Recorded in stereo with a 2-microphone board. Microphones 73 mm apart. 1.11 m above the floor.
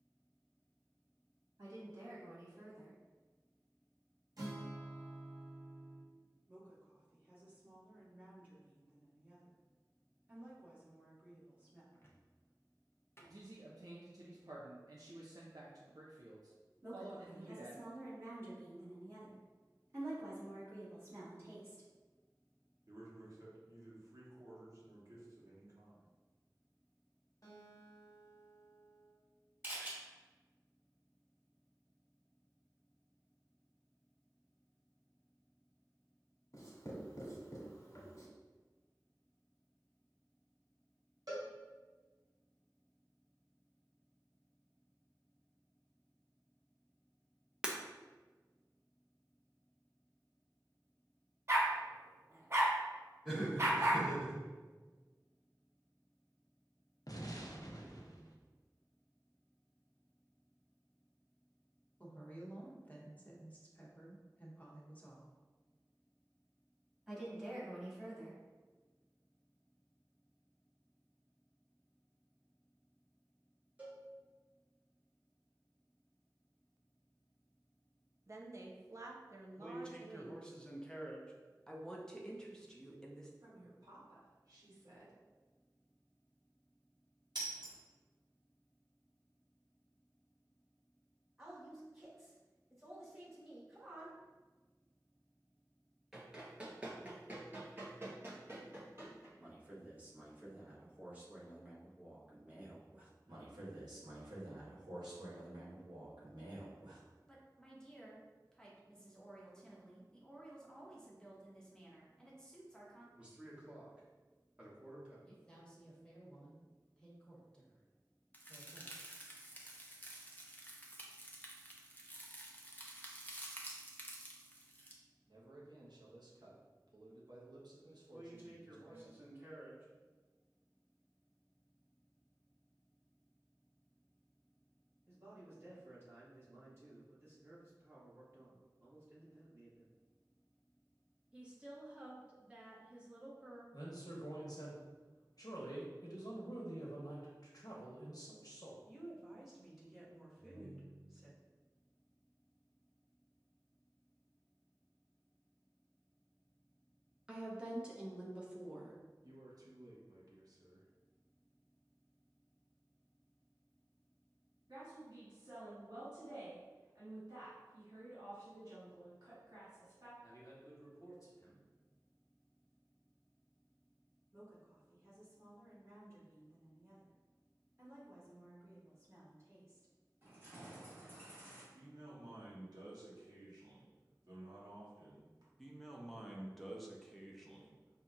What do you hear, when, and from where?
1.6 s a woman speaking: 55° right (ahead or behind), 1.4 m
4.4 s a guitar: 65° right (ahead or behind), 1.3 m
6.5 s a woman speaking: 20° right (ahead or behind), 1.8 m
11.9 s a cupboard door: 35° left (ahead or behind), 0.6 m
13.3 s a man speaking: 60° right (ahead or behind), 0.6 m
16.8 s a woman speaking: 40° right (ahead or behind), 2.0 m
22.9 s a man speaking: 50° right (ahead or behind), 1.1 m
27.4 s a guitar: 60° left (ahead or behind), 1.2 m
29.6 s a camera shutter: 30° right (ahead or behind), 1.6 m
36.5 s writing: 45° left (ahead or behind), 1.3 m
41.3 s a cowbell: 60° right (ahead or behind), 1.5 m
47.6 s breaking glass: 15° right (ahead or behind), 0.5 m
51.5 s a dog barking: 35° right (ahead or behind), 0.7 m
53.2 s laughter: 10° right (ahead or behind), 1.9 m
57.1 s an explosion: 55° left (ahead or behind), 0.5 m
62.0 s a woman speaking: 25° left (ahead or behind), 0.8 m
67.1 s a woman speaking: 5° right (ahead or behind), 1.9 m
73.8 s a cowbell: 20° right (ahead or behind), 1.3 m
78.3 s a woman speaking: 40° right (ahead or behind), 0.6 m
79.6 s a man speaking: 15° left (ahead or behind), 0.6 m
81.7 s a woman speaking: 10° left (ahead or behind), 0.5 m
83.4 s a woman speaking: 65° right (ahead or behind), 1.9 m
87.3 s breaking glass: 80° right, 1.5 m
91.4 s a woman speaking: 15° right (ahead or behind), 1.2 m
96.1 s running footsteps: 5° right (ahead or behind), 1.1 m; by 99.3 s 40° right (ahead or behind), 1.9 m
99.4 s a man speaking: 25° right (ahead or behind), 1.1 m
103.3 s a man speaking: 80° right, 1.4 m
107.3 s a woman speaking: 10° left (ahead or behind), 0.9 m
113.2 s a man speaking: 15° right (ahead or behind), 1.4 m
115.2 s a man speaking: 15° left (ahead or behind), 1.1 m
118.3 s a crack: 25° left (ahead or behind), 0.6 m
125.3 s a man speaking: 75° right (ahead or behind), 1.0 m
128.1 s a man speaking: 30° right (ahead or behind), 1.2 m
135.1 s a man speaking: 40° right (ahead or behind), 1.6 m
141.3 s a woman speaking: 15° right (ahead or behind), 0.9 m
143.7 s a man speaking: 60° left (ahead or behind), 1.0 m
148.9 s a woman speaking: 5° right (ahead or behind), 1.3 m
150.4 s a ringtone: 35° right (ahead or behind), 0.7 m
157.3 s a woman speaking: 15° right (ahead or behind), 0.9 m
159.2 s a man speaking: 60° right (ahead or behind), 0.9 m
164.7 s a woman speaking: 70° right (ahead or behind), 1.8 m
170.2 s a man speaking: 50° left (ahead or behind), 1.1 m
174.3 s a woman speaking: 45° right (ahead or behind), 1.8 m
180.2 s keys jangling: 35° right (ahead or behind), 1.7 m
181.7 s a man speaking: 70° right (ahead or behind), 1.3 m
185.6 s a man speaking: centre (ahead or behind), 0.6 m